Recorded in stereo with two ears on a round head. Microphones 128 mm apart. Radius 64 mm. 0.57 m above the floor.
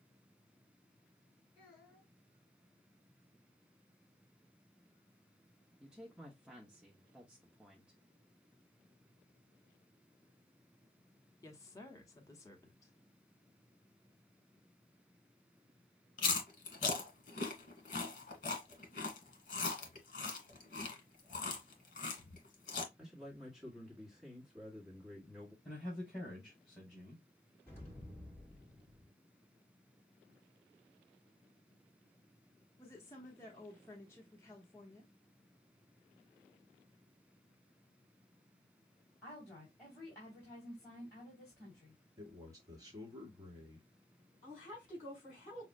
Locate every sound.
1.6 s a child speaking: 45° left (ahead or behind), 3 m
5.8 s a woman speaking: 5° right (ahead or behind), 0.7 m
11.4 s a woman speaking: 25° left (ahead or behind), 1.1 m
16.2 s chewing: 60° left (ahead or behind), 1.4 m
23.0 s a man speaking: 5° right (ahead or behind), 1.3 m
25.6 s a man speaking: 30° left (ahead or behind), 3 m
27.7 s an explosion: 15° left (ahead or behind), 1.7 m
32.8 s a woman speaking: 20° left (ahead or behind), 0.9 m
39.2 s a woman speaking: 20° left (ahead or behind), 3 m
42.2 s a man speaking: 25° right (ahead or behind), 1.2 m
44.4 s a woman speaking: 40° left (ahead or behind), 3 m